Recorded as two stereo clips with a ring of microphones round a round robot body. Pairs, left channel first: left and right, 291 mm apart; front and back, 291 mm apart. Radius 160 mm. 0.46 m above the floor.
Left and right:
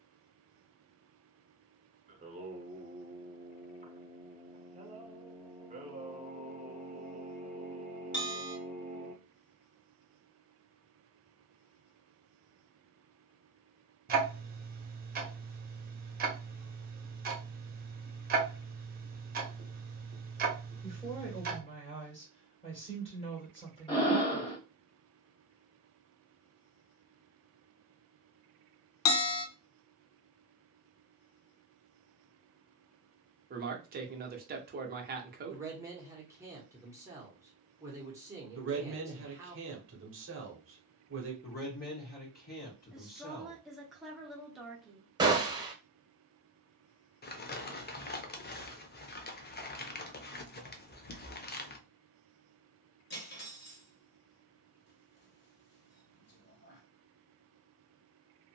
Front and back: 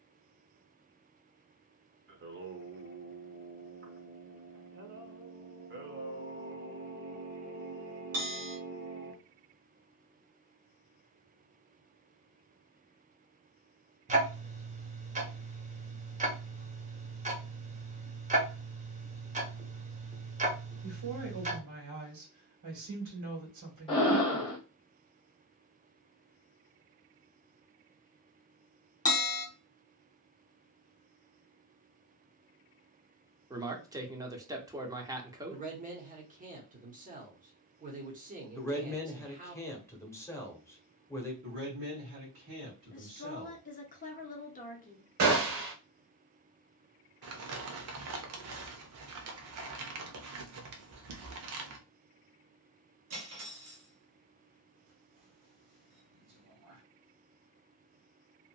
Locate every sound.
2.1 s singing: 150° right, 0.9 m
8.1 s a bell: 135° left, 1.6 m
14.1 s ticking: 130° right, 1.0 m
20.8 s a woman speaking: 160° left, 1.5 m
23.9 s breathing: 45° left, 1.3 m
29.1 s a bell: 75° left, 0.6 m
33.5 s a man speaking: 110° right, 0.8 m
35.5 s a man speaking: 160° right, 1.0 m
38.5 s a man speaking: 75° right, 1.1 m
41.4 s a man speaking: 140° left, 1.2 m
42.9 s a woman speaking: straight ahead, 0.9 m
45.2 s a gunshot: 165° right, 1.0 m
47.2 s crumpling: 145° left, 0.6 m
53.1 s cutlery clinking: 140° left, 1.2 m